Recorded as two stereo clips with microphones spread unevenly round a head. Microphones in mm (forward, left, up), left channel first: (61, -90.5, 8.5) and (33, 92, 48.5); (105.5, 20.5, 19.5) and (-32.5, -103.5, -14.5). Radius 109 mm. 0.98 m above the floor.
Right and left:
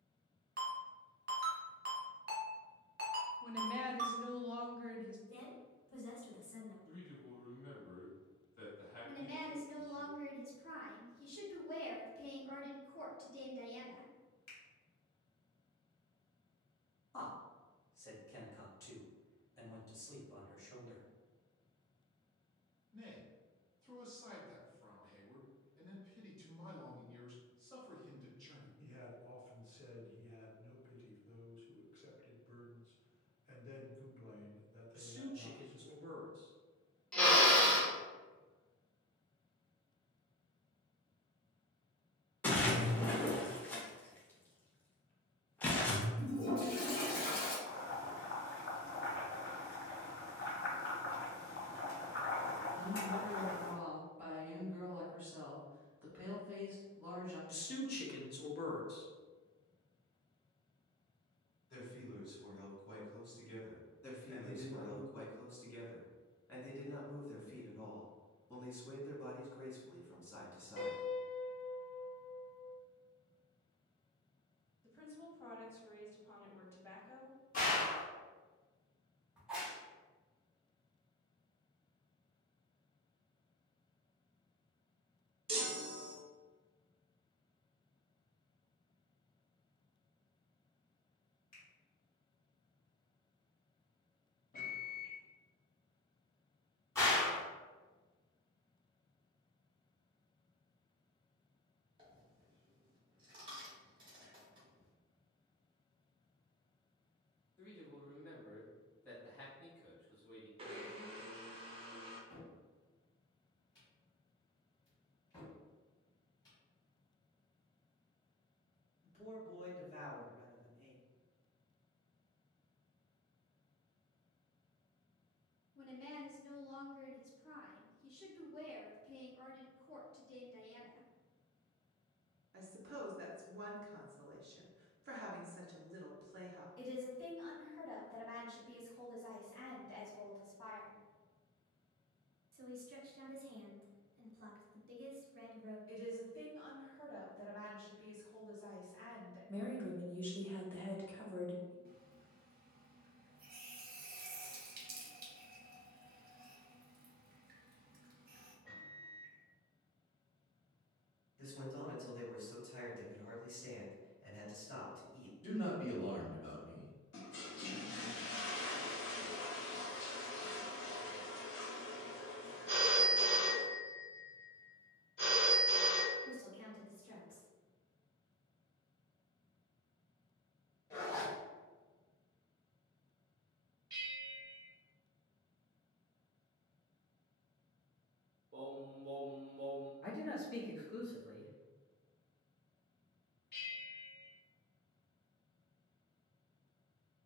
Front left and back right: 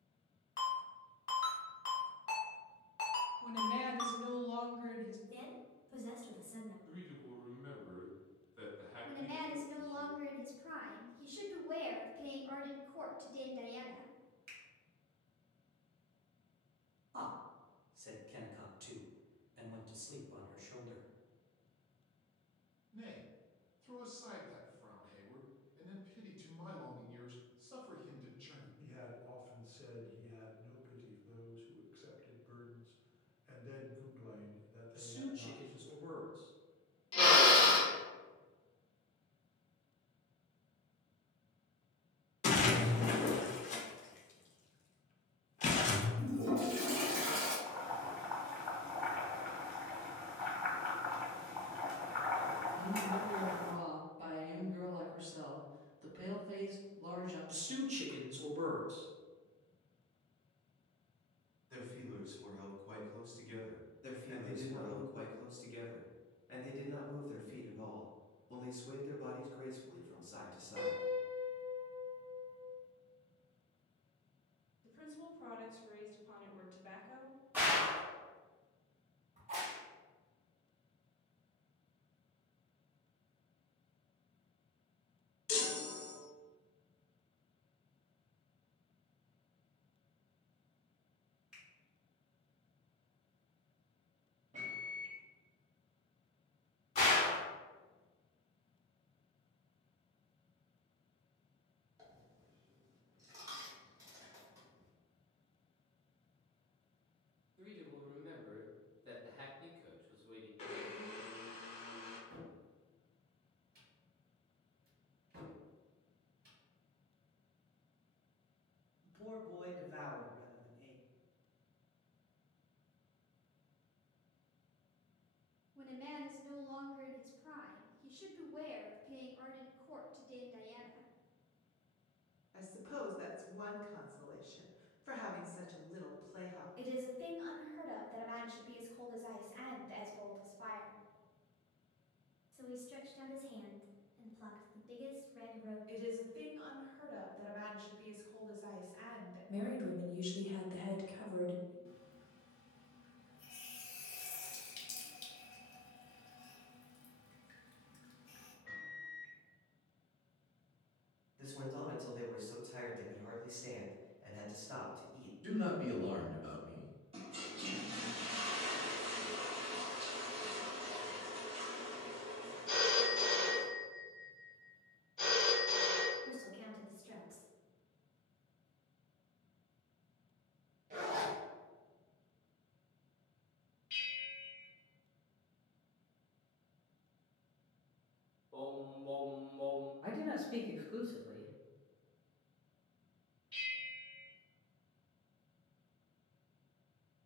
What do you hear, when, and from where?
0.6 s a ringtone: 100° left, 0.8 m
3.4 s a woman speaking: straight ahead, 0.6 m
5.3 s a woman speaking: 35° right, 1.3 m
6.8 s a man speaking: 65° right, 1.8 m
9.0 s a woman speaking: 65° right, 1.1 m
14.5 s a finger snap: 110° right, 1.1 m
17.1 s a man speaking: 145° right, 0.9 m
22.9 s a man speaking: 150° right, 0.9 m
28.8 s a man speaking: 45° right, 1.5 m
34.9 s a man speaking: 155° left, 0.6 m
37.1 s a drill: 15° right, 0.8 m
42.4 s a splash: 5° left, 0.5 m
46.2 s a toilet flushing: 130° right, 0.9 m
47.7 s boiling: 50° right, 1.6 m
52.8 s a woman speaking: 175° right, 0.8 m
57.5 s a man speaking: 95° right, 0.7 m
61.7 s a man speaking: 65° right, 1.7 m
64.0 s a man speaking: 5° right, 1.5 m
70.8 s a piano: 35° right, 1.1 m
74.8 s a woman speaking: 10° right, 1.2 m
77.5 s a gunshot: 65° right, 0.9 m
79.4 s a crack: 165° right, 0.6 m
85.5 s a chime: 40° left, 0.6 m
91.5 s a finger snap: 55° right, 1.4 m
94.5 s a microwave: 100° right, 0.7 m
97.0 s a gunshot: straight ahead, 1.2 m
102.0 s a dropped coin: 140° left, 0.5 m
107.6 s a man speaking: 140° right, 1.1 m
110.6 s a blender: 60° left, 0.6 m
112.3 s a cupboard door: 140° right, 1.3 m
119.0 s a man speaking: 40° right, 1.2 m
125.8 s a woman speaking: 60° right, 1.0 m
132.5 s a woman speaking: 95° left, 0.5 m
136.8 s a woman speaking: 140° right, 1.3 m
142.5 s a woman speaking: 140° left, 0.6 m
145.9 s a woman speaking: 150° right, 1.0 m
149.5 s a woman speaking: straight ahead, 0.8 m
151.8 s a running tap: 60° left, 0.5 m
158.7 s a microwave: 15° left, 0.7 m
161.4 s a man speaking: 60° right, 1.7 m
165.4 s a man speaking: 110° right, 1.1 m
167.1 s a toilet flushing: 80° right, 0.6 m
172.7 s a phone ringing: 50° right, 1.5 m
176.2 s a woman speaking: 120° right, 1.1 m
180.9 s a zipper: 140° right, 0.6 m
183.9 s a bell: 50° left, 0.7 m
188.5 s singing: 130° left, 0.6 m
190.0 s a man speaking: 85° right, 1.4 m
193.5 s a bell: 80° right, 1.4 m